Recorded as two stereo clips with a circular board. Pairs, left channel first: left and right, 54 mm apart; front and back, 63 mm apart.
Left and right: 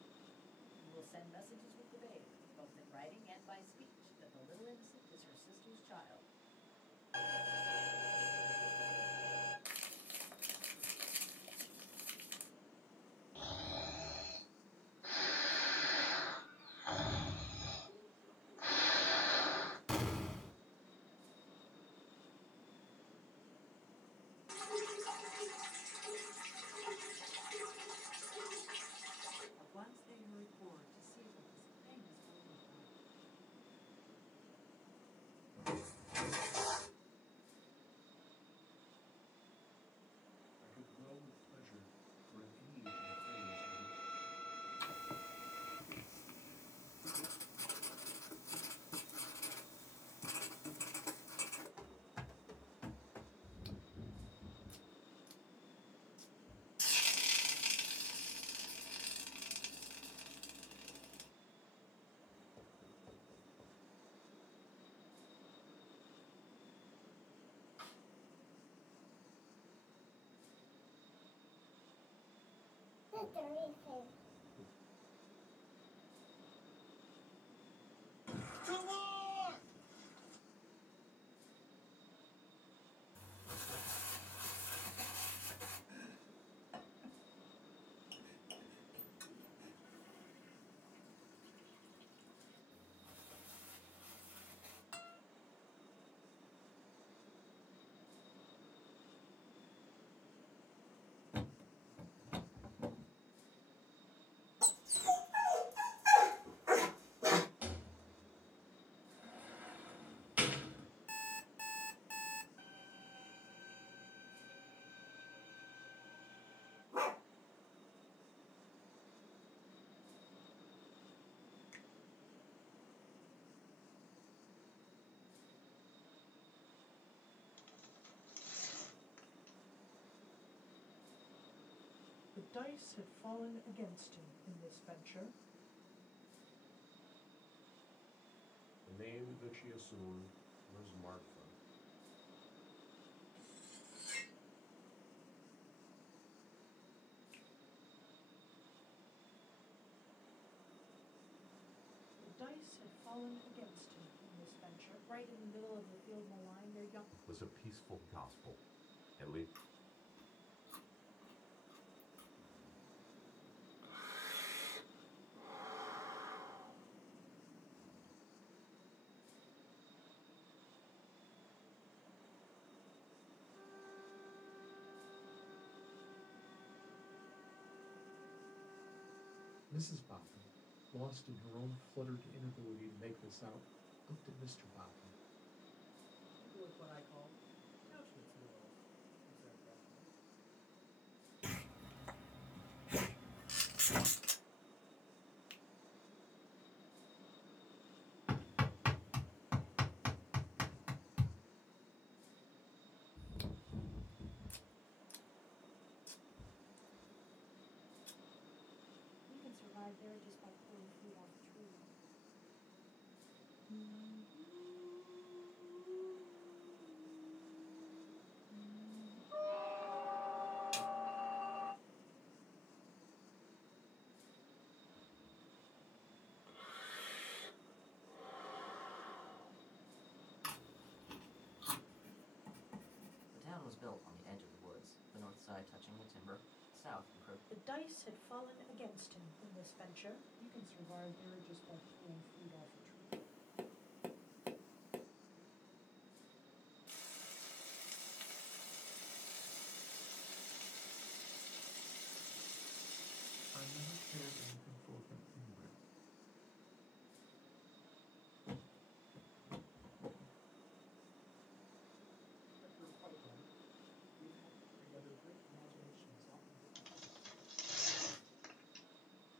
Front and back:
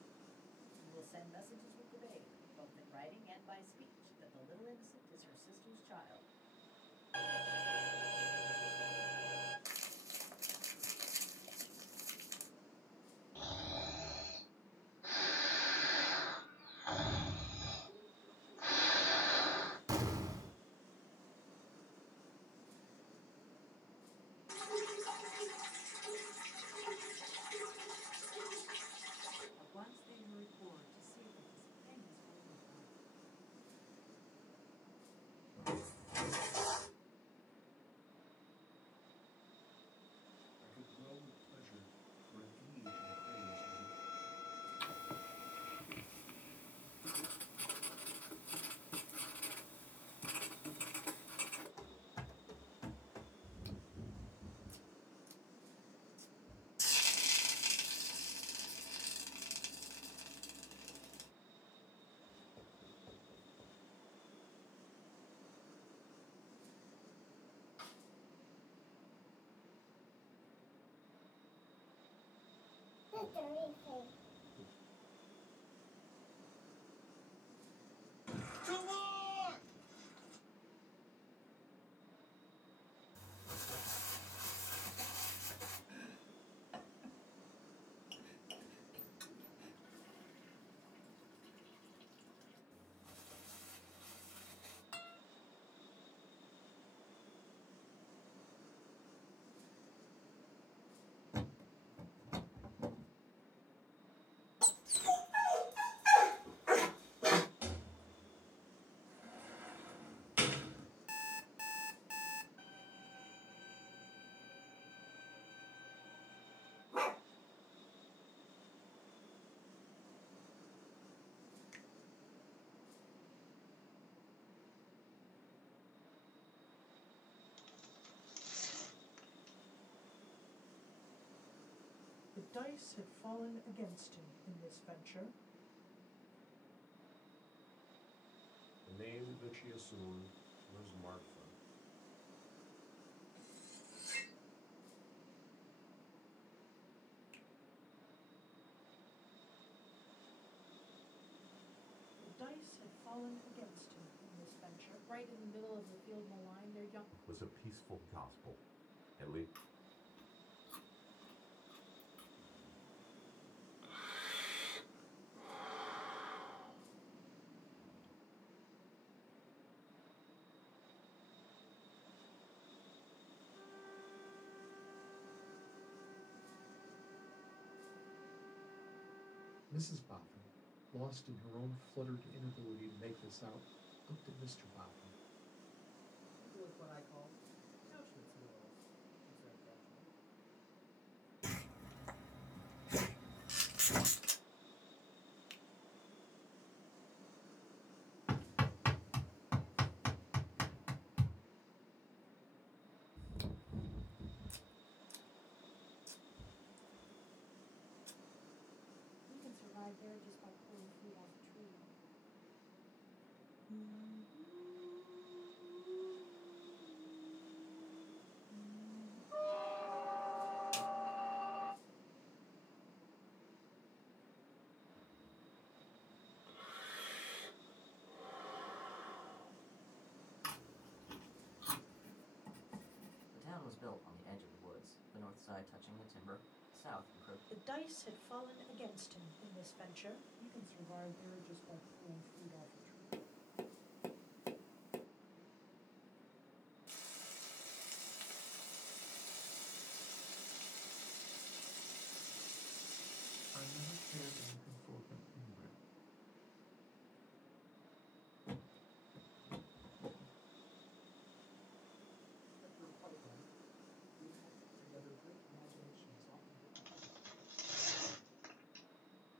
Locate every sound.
0.8 s a man speaking: 150° left, 1.1 m
7.1 s a violin: 55° right, 0.9 m
9.7 s crumpling: 150° right, 0.8 m
13.3 s snoring: 40° left, 1.3 m
19.9 s an explosion: 175° left, 0.7 m
24.5 s dripping: 10° right, 2 m
29.6 s a woman speaking: 10° left, 1.8 m
35.6 s crushing: 15° right, 2 m
40.6 s a man speaking: 115° right, 0.9 m
42.9 s a violin: 10° left, 0.6 m
44.8 s writing: 65° left, 0.6 m
51.8 s running footsteps: 25° right, 1.0 m; by 53.3 s 35° left, 1.1 m
53.4 s chewing: 150° right, 0.8 m
56.8 s frying: 25° left, 1.1 m
62.3 s writing: 160° left, 1.4 m
67.8 s a snare drum: 55° right, 1.8 m
73.1 s a child speaking: 50° right, 0.7 m
78.3 s a shout: 65° left, 1.9 m
83.2 s crumpling: 35° left, 1.4 m
85.9 s chopping: 110° right, 0.7 m
89.2 s a toilet flushing: 70° left, 1.8 m
92.7 s crumpling: 75° right, 0.9 m
94.9 s a guitar: 50° right, 2 m
101.3 s a thud: 145° right, 0.9 m
104.6 s a dog barking: 75° right, 1.4 m
107.6 s a rattle: 135° right, 0.7 m
111.1 s an alarm clock: 120° left, 0.8 m
112.6 s a violin: 35° left, 2.0 m
116.9 s a dog barking: 75° right, 1.1 m
121.7 s a finger snap: 90° left, 1.1 m
127.6 s tearing paper: 65° left, 0.8 m
132.3 s a woman speaking: 35° left, 1.8 m
138.9 s a man speaking: 85° left, 1.4 m
143.3 s cutlery clinking: 20° right, 1.9 m
147.3 s a finger snap: 145° right, 1.0 m
152.2 s a woman speaking: 45° right, 1.8 m
155.1 s a woman speaking: 90° left, 1.1 m
157.1 s a man speaking: 170° left, 1.2 m
159.6 s chewing: 70° right, 1.3 m
162.4 s breathing: 105° right, 0.5 m
173.5 s a trumpet: 60° left, 1.3 m
179.7 s a man speaking: 65° right, 0.9 m
186.3 s a man speaking: 25° left, 1.1 m
191.4 s a whoosh: 25° right, 1.3 m
193.5 s a camera shutter: 130° left, 1.4 m
195.5 s a finger snap: 105° right, 0.7 m
198.3 s hammering: 40° right, 1.6 m
203.2 s chewing: 140° left, 0.6 m
209.3 s a woman speaking: 10° left, 1.5 m
213.7 s singing: straight ahead, 2 m
219.3 s a squeak: 70° right, 0.9 m
220.7 s a snare drum: 15° right, 2.5 m
224.9 s breathing: 135° left, 1.0 m
230.4 s chewing: 5° right, 2.5 m
231.9 s writing: 45° right, 1.4 m
233.3 s a man speaking: 10° right, 2.5 m
237.5 s a woman speaking: 75° left, 1.0 m
240.4 s a woman speaking: 160° right, 1.4 m
243.1 s tapping: 35° right, 0.6 m
246.9 s frying: 40° left, 1.0 m
253.5 s a man speaking: 65° right, 1.3 m
258.5 s a thud: 50° right, 1.1 m
262.6 s a man speaking: 5° right, 2 m
266.8 s tearing paper: 175° right, 1.3 m